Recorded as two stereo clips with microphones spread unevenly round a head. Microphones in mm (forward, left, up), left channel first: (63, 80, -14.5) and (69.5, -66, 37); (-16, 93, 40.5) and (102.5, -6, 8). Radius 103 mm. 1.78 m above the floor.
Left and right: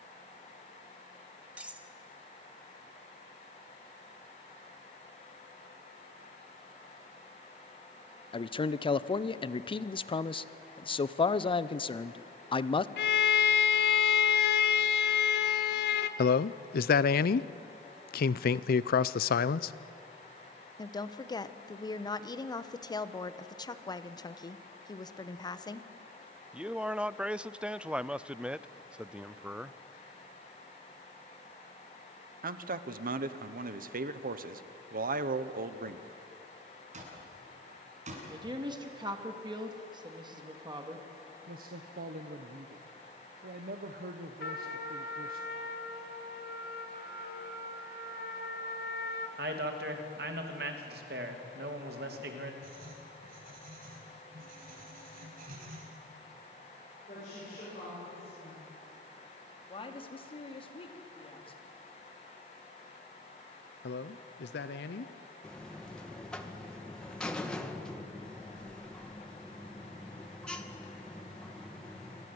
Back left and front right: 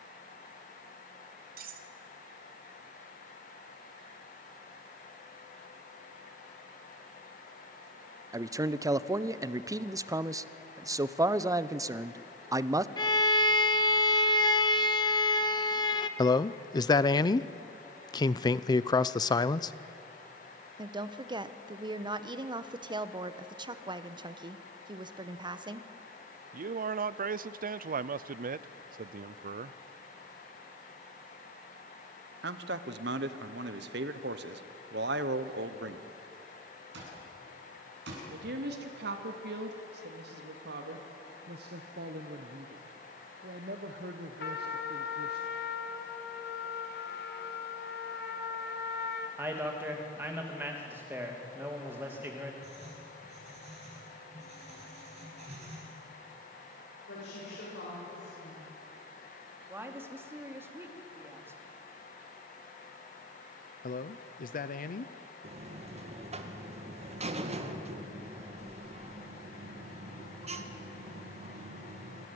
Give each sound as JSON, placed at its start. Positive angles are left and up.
{"t": 1.6, "sound": "cutlery clinking", "azimuth_deg": -20, "distance_m": 1.7}
{"t": 8.3, "sound": "a man speaking", "azimuth_deg": 30, "distance_m": 0.9}
{"t": 13.0, "sound": "a violin", "azimuth_deg": 95, "distance_m": 1.3}
{"t": 16.2, "sound": "a man speaking", "azimuth_deg": 110, "distance_m": 0.5}
{"t": 20.8, "sound": "a woman speaking", "azimuth_deg": 25, "distance_m": 1.2}
{"t": 26.5, "sound": "a man speaking", "azimuth_deg": -5, "distance_m": 0.7}
{"t": 32.4, "sound": "a man speaking", "azimuth_deg": -70, "distance_m": 1.1}
{"t": 36.9, "sound": "an alarm clock", "azimuth_deg": -60, "distance_m": 8.5}
{"t": 38.3, "sound": "a woman speaking", "azimuth_deg": -35, "distance_m": 2.5}
{"t": 41.5, "sound": "a man speaking", "azimuth_deg": -80, "distance_m": 1.2}
{"t": 44.4, "sound": "a trumpet", "azimuth_deg": 130, "distance_m": 1.9}
{"t": 49.4, "sound": "a man speaking", "azimuth_deg": -120, "distance_m": 2.5}
{"t": 52.6, "sound": "writing", "azimuth_deg": -105, "distance_m": 4.5}
{"t": 57.1, "sound": "a woman speaking", "azimuth_deg": 150, "distance_m": 8.5}
{"t": 59.7, "sound": "a woman speaking", "azimuth_deg": 35, "distance_m": 3.5}
{"t": 63.8, "sound": "a man speaking", "azimuth_deg": 115, "distance_m": 0.8}
{"t": 65.4, "sound": "a buzzer", "azimuth_deg": 5, "distance_m": 2.0}